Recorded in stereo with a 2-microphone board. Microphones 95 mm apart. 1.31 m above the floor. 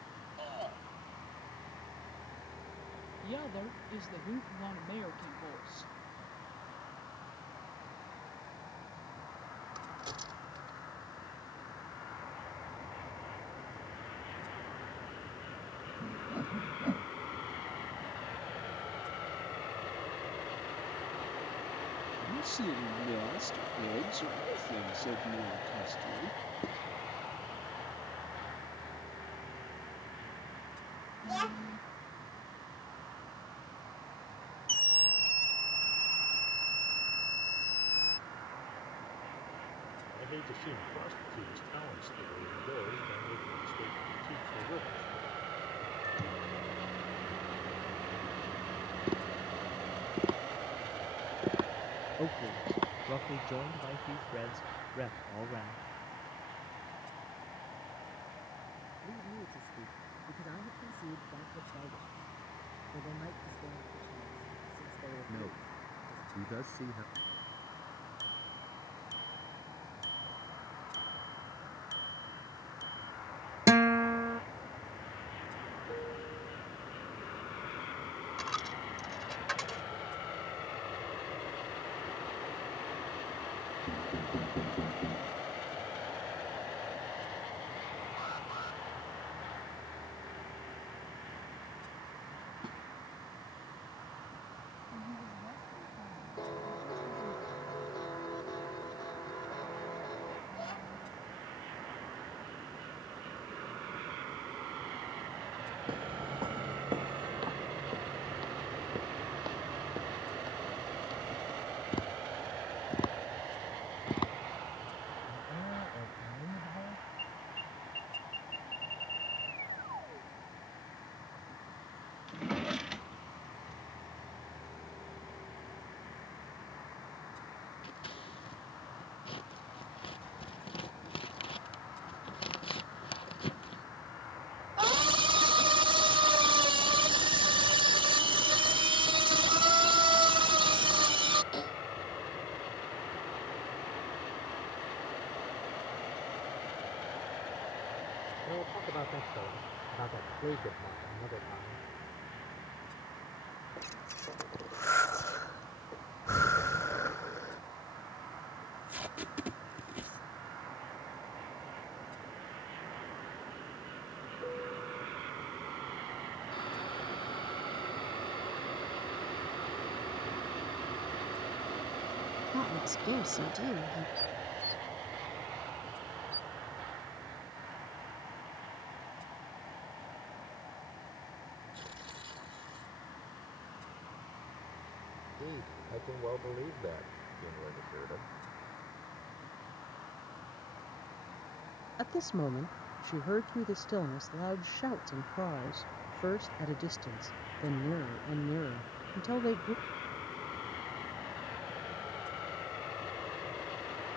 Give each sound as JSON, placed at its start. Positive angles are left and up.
{"t": 0.4, "sound": "a shout", "side_deg": -75}
{"t": 3.2, "sound": "a woman speaking", "side_deg": 55}
{"t": 9.8, "sound": "a crack", "side_deg": -55}
{"t": 16.0, "sound": "a whoosh", "side_deg": -15}
{"t": 22.1, "sound": "a man speaking", "side_deg": 75}
{"t": 26.6, "sound": "writing", "side_deg": 75}
{"t": 31.2, "sound": "a child speaking", "side_deg": 0}
{"t": 34.7, "sound": "a scream", "side_deg": -85}
{"t": 40.1, "sound": "a man speaking", "side_deg": 70}
{"t": 46.0, "sound": "a microwave", "side_deg": -40}
{"t": 49.1, "sound": "tapping", "side_deg": -60}
{"t": 52.2, "sound": "a man speaking", "side_deg": 5}
{"t": 59.0, "sound": "a man speaking", "side_deg": 20}
{"t": 65.3, "sound": "a man speaking", "side_deg": -25}
{"t": 67.2, "sound": "a bicycle bell", "side_deg": -40}
{"t": 73.7, "sound": "a guitar", "side_deg": -30}
{"t": 75.9, "sound": "a piano", "side_deg": 85}
{"t": 78.4, "sound": "a dropped coin", "side_deg": 5}
{"t": 83.9, "sound": "knocking", "side_deg": 60}
{"t": 88.2, "sound": "an alarm", "side_deg": 55}
{"t": 92.6, "sound": "a snare drum", "side_deg": -60}
{"t": 94.9, "sound": "a woman speaking", "side_deg": -30}
{"t": 96.4, "sound": "a piano", "side_deg": 50}
{"t": 100.5, "sound": "a child speaking", "side_deg": 65}
{"t": 105.9, "sound": "footsteps", "side_deg": -60}
{"t": 111.9, "sound": "tapping", "side_deg": 60}
{"t": 115.2, "sound": "a man speaking", "side_deg": 70}
{"t": 117.2, "sound": "an alarm", "side_deg": -80}
{"t": 122.3, "sound": "a drawer", "side_deg": -5}
{"t": 127.8, "sound": "scissors", "side_deg": 70}
{"t": 134.8, "sound": "a scream", "side_deg": -60}
{"t": 141.5, "sound": "a snare drum", "side_deg": 50}
{"t": 148.5, "sound": "a man speaking", "side_deg": 50}
{"t": 153.8, "sound": "breathing", "side_deg": 25}
{"t": 158.6, "sound": "tape being pulled", "side_deg": -15}
{"t": 164.4, "sound": "a piano", "side_deg": 15}
{"t": 166.5, "sound": "boiling", "side_deg": 55}
{"t": 172.5, "sound": "a woman speaking", "side_deg": -45}
{"t": 174.2, "sound": "dishes clattering", "side_deg": 25}
{"t": 181.7, "sound": "tearing paper", "side_deg": -65}
{"t": 185.4, "sound": "a man speaking", "side_deg": -55}
{"t": 192.0, "sound": "a woman speaking", "side_deg": 40}